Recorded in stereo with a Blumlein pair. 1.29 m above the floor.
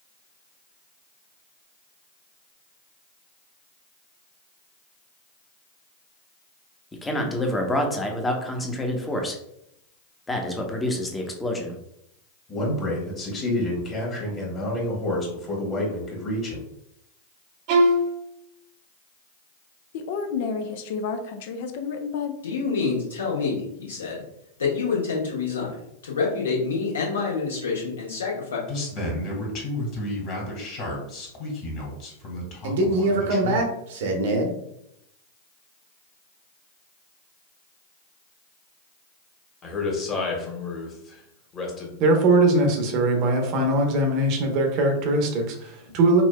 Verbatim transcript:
You cannot deliver a broadside without concentrated force. That is what produces the explosion. One brave had succeeded in capturing and mounting a horse before the white men could reach him. The ordinary history of our country has been written by... Do you mean to tell me, he said, that you intend to resign, to repudiate me and my administration and sacrifice... Just then, there were two or three rather sharp, squeaky notes from the top. And didn't he ever come back? Said Ned. I heard a sigh from Ruth. Rested. Therefore, it is necessary, by a final examination of their characteristics, to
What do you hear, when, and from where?
6.9 s a man speaking: 10° left, 0.9 m
12.5 s a man speaking: 30° left, 1.5 m
17.7 s a violin: 40° right, 0.6 m
19.9 s a woman speaking: 50° left, 0.6 m
22.4 s a man speaking: 70° left, 1.6 m
28.7 s a man speaking: 35° left, 2.0 m
32.6 s a man speaking: 55° right, 1.0 m
39.6 s a man speaking: 25° left, 1.3 m
42.0 s a man speaking: 40° right, 0.9 m